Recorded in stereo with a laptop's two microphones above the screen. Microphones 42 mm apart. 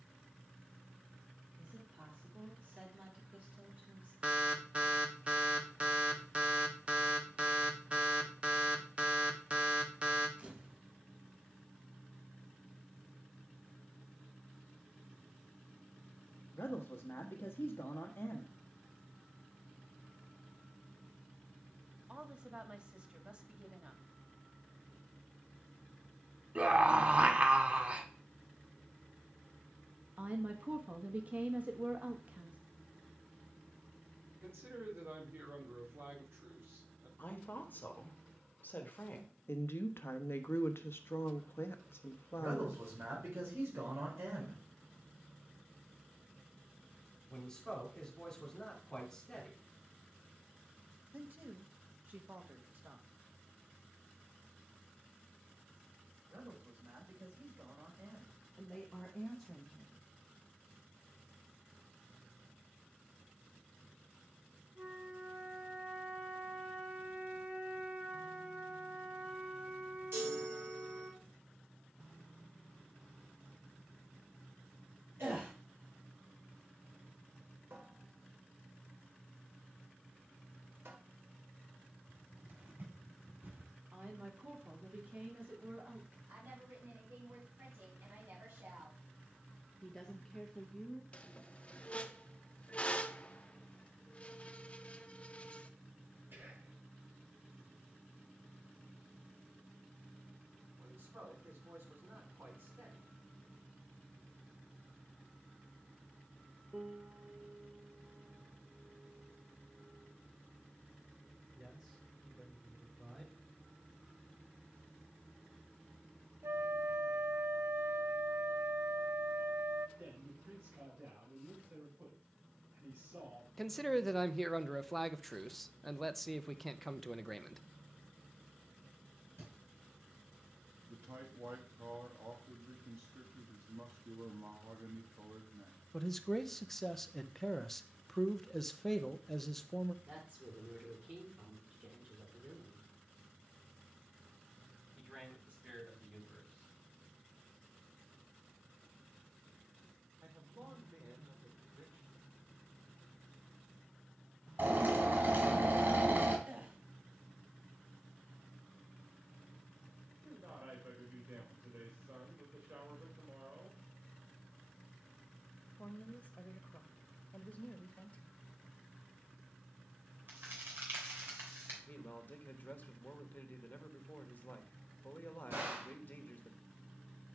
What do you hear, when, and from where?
1.6 s a woman speaking: 35° right (ahead or behind), 1.8 m
4.2 s an alarm: 30° right (ahead or behind), 1.1 m
10.4 s a camera shutter: 30° right (ahead or behind), 0.9 m
16.5 s a man speaking: 65° left (ahead or behind), 1.2 m
22.1 s a woman speaking: 30° right (ahead or behind), 1.7 m
26.6 s a scream: 35° right (ahead or behind), 1.9 m
30.2 s a woman speaking: 40° right (ahead or behind), 1.1 m
34.4 s a man speaking: 70° right (ahead or behind), 2.5 m
37.2 s a woman speaking: 50° left (ahead or behind), 1.3 m
39.5 s a woman speaking: 65° left (ahead or behind), 1.0 m
42.4 s a man speaking: 80° right, 3.5 m
47.3 s a man speaking: 15° left (ahead or behind), 2.5 m
51.1 s a man speaking: 50° right (ahead or behind), 1.2 m
56.3 s a man speaking: 80° right, 4.5 m
58.6 s a woman speaking: 10° left (ahead or behind), 1.2 m
64.8 s a flute: 75° right (ahead or behind), 3.5 m
70.1 s a chime: 70° right (ahead or behind), 4 m
75.2 s a gasp: 70° right (ahead or behind), 4.5 m
77.7 s a cupboard door: 70° right (ahead or behind), 1.6 m
82.1 s a cupboard door: 65° right (ahead or behind), 6.5 m
83.9 s a woman speaking: 40° right (ahead or behind), 2 m
86.3 s a woman speaking: 80° right, 5.5 m
89.8 s a woman speaking: 15° left (ahead or behind), 1.0 m
91.1 s a squeak: 35° left (ahead or behind), 0.6 m
96.3 s whispering: 80° right, 5.5 m
100.8 s a man speaking: 75° right (ahead or behind), 7.5 m
106.7 s a piano: 35° right (ahead or behind), 1.0 m
111.5 s a man speaking: 10° right (ahead or behind), 2 m
116.4 s a flute: 75° right (ahead or behind), 0.6 m
120.0 s a man speaking: 85° right, 7 m
123.6 s a man speaking: centre (ahead or behind), 0.6 m
129.4 s a thud: 65° right (ahead or behind), 4.5 m
130.9 s a man speaking: 70° right (ahead or behind), 1.3 m
135.9 s a man speaking: 5° left (ahead or behind), 0.7 m
140.0 s a woman speaking: 35° right (ahead or behind), 3 m
144.9 s a man speaking: 30° right (ahead or behind), 3.5 m
150.2 s a man speaking: 75° right (ahead or behind), 3 m
154.6 s a drill: 60° right (ahead or behind), 4 m
156.4 s a gasp: 50° right (ahead or behind), 2.5 m
160.2 s a man speaking: 55° right (ahead or behind), 3 m
165.8 s a woman speaking: 30° left (ahead or behind), 1.3 m
170.3 s a crack: 55° right (ahead or behind), 2.5 m
171.9 s a man speaking: 45° left (ahead or behind), 1.4 m
175.5 s a gunshot: 80° right, 6.5 m